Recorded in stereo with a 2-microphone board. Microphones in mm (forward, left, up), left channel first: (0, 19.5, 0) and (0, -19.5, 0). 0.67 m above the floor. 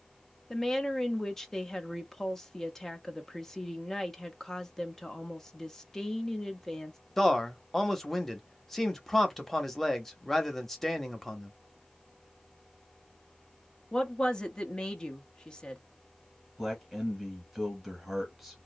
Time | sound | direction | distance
0.5 | a woman speaking | 10° left (ahead or behind) | 0.5 m
7.2 | a man speaking | 10° left (ahead or behind) | 0.7 m
13.9 | a woman speaking | 15° left (ahead or behind) | 0.7 m
16.6 | a man speaking | 5° right (ahead or behind) | 1.2 m